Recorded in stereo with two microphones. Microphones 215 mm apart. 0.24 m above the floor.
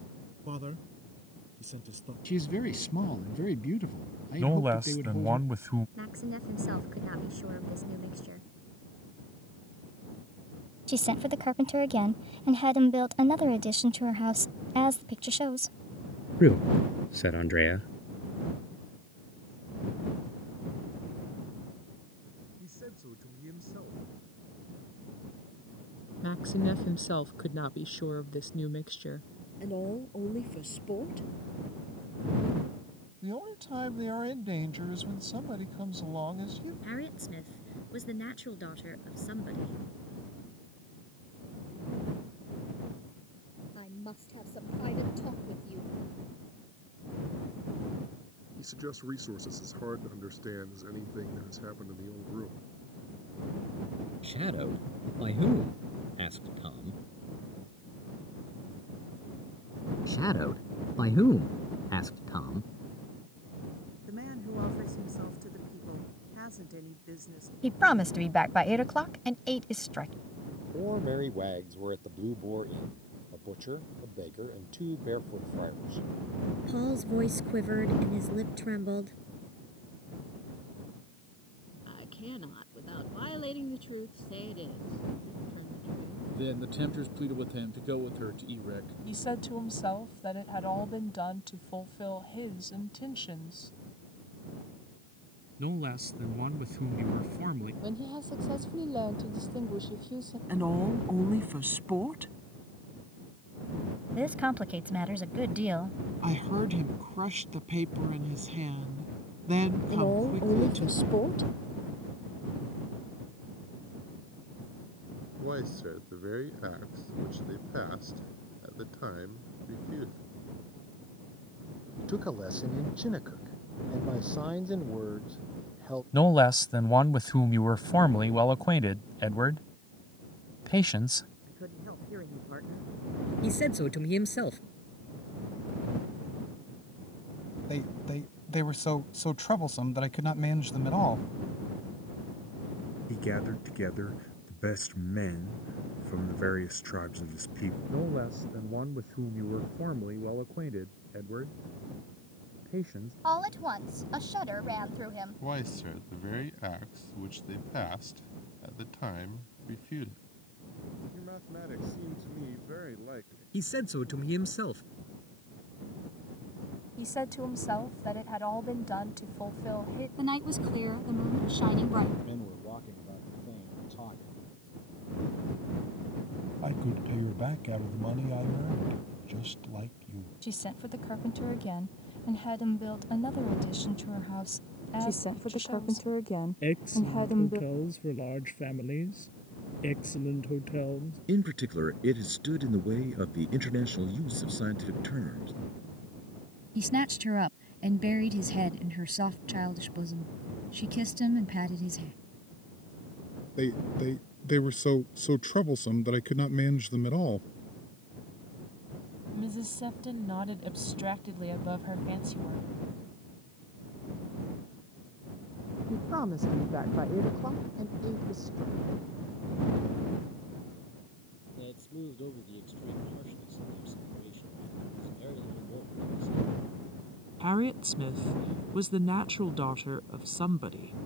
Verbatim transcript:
Father, he sent us thought. She is very small and very beautiful. I no less than one with whom Maxineff himself could not be sure of this new mixture. She sent for the carpenter again and had him build another addition to her house, as the picture shows. True, said Andrea. He said so to me himself. Maxineff himself could not be sure of this new mixture. And all only for sport? The only time they are in danger is when somebody comes along as you. Harriet Smith was the natural daughter of somebody. I must have some private talk with you. He suggests resources as hard to understand as anything that has happened in the old room. Shadowed? By whom? Asked Tom. Shadowed? By whom? Asked Tom. The man who offers himself to the people hasn't any business. He promised to be back by eight o'clock, and eight is striking. Four merry wags were at the Blue Boar Inn. A butcher, a baker, and two barefoot friars. Paul's voice quivered and his lip trembled. I cannot, without violating the truth, say it is. Then the tempters pleaded with him to go with her to Erech. He said to himself that it had all been done to fulfill his intentions. No less than one with whom you were formerly. When he has successfully learned to distinguish a few... And all only for sport? This complicates matters a good deal. I heard him crush the paper in his hand, then come and all quickly only to... for sport? Why, sir, the very acts which they passed at the time refute. He took a lesson in Chinook, and by signs and words helped... No less than one with whom you were formerly well acquainted, Edward. Patience. I couldn't help hearing you, partner. He said so to me himself. They, they, they were so, so troublesome that I could not manage them at all. He gathered together the best men from the various tribes of his people. No less than one with whom you were formerly well acquainted, Edward. Patience. All at once, a shudder ran through him. Why, sir, the very acts which they passed at the time refuted. Your mathematics seem to me very likely. He said so to me himself. He said to himself that it had all been done to fulfill his... The night was clear, the moon was shining bright. Men were walking about the thing and talking. I could pay her back out of the money I earned, just like you. She sent for the carpenter again and had him build another addition to her house. She sent for the carpenter again and had him build... hotels for large families. Excellent hotels. In particular, it has stood in the way of the international use of scientific terms. He snatched her up and buried his head in her soft, childish bosom. She kissed him and patted his head. They, they, they were so, so troublesome that I could not manage them at all. Missus Sefton nodded abstractedly above her fancy work. He promised to be back by eight o'clock, and eight was struck. They had smoothed over the extreme harshness of their separation, and it was very little more than Harriet Smith was the natural daughter of somebody.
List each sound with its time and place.
0.5 s a man speaking: 35° right (ahead or behind)
2.2 s a man speaking: 45° left (ahead or behind)
4.4 s a man speaking: 15° right (ahead or behind)
6.0 s a woman speaking: 85° right
10.9 s a woman speaking: 30° right (ahead or behind)
16.4 s a man speaking: 75° left (ahead or behind)
22.6 s a man speaking: 75° right (ahead or behind)
26.2 s a woman speaking: 75° left (ahead or behind)
29.6 s a woman speaking: 40° left (ahead or behind)
33.2 s a man speaking: 25° right (ahead or behind)
36.8 s a woman speaking: 65° left (ahead or behind)
43.8 s a woman speaking: 25° left (ahead or behind)
48.6 s a man speaking: 15° right (ahead or behind)
54.2 s a man speaking: 30° right (ahead or behind)
60.1 s a man speaking: 15° left (ahead or behind)
64.1 s a woman speaking: 70° right (ahead or behind)
67.6 s a woman speaking: centre (ahead or behind)
70.7 s a man speaking: 40° right (ahead or behind)
76.7 s a woman speaking: 55° right (ahead or behind)
81.9 s a woman speaking: 25° left (ahead or behind)
86.3 s a man speaking: 55° right (ahead or behind)
89.0 s a woman speaking: 25° left (ahead or behind)
95.6 s a man speaking: 50° right (ahead or behind)
97.8 s a woman speaking: 20° right (ahead or behind)
100.5 s a woman speaking: 10° right (ahead or behind)
104.2 s a woman speaking: 5° right (ahead or behind)
106.2 s a woman speaking: 30° right (ahead or behind)
109.9 s a woman speaking: 40° left (ahead or behind)
115.4 s a man speaking: 80° right
122.0 s a man speaking: 5° right (ahead or behind)
126.1 s a man speaking: 20° left (ahead or behind)
131.5 s a man speaking: 80° right
133.4 s a man speaking: 55° left (ahead or behind)
137.7 s a man speaking: 30° left (ahead or behind)
143.1 s a man speaking: 70° left (ahead or behind)
147.9 s a man speaking: 60° right (ahead or behind)
153.2 s a woman speaking: 20° right (ahead or behind)
155.4 s a man speaking: 40° left (ahead or behind)
161.1 s a man speaking: 60° right (ahead or behind)
163.5 s a man speaking: 65° left (ahead or behind)
167.0 s a woman speaking: 15° left (ahead or behind)
170.2 s a woman speaking: 25° right (ahead or behind)
172.2 s a man speaking: 30° left (ahead or behind)
176.6 s a man speaking: 30° right (ahead or behind)
180.4 s a woman speaking: 25° left (ahead or behind)
185.0 s a woman speaking: 25° left (ahead or behind)
186.6 s a woman speaking: 40° left (ahead or behind)
191.3 s a man speaking: 65° right (ahead or behind)
196.8 s a woman speaking: 45° right (ahead or behind)
203.6 s a man speaking: 35° left (ahead or behind)
209.3 s a woman speaking: 25° right (ahead or behind)
215.9 s a woman speaking: 15° right (ahead or behind)
221.6 s a man speaking: 65° left (ahead or behind)
227.4 s a woman speaking: 25° right (ahead or behind)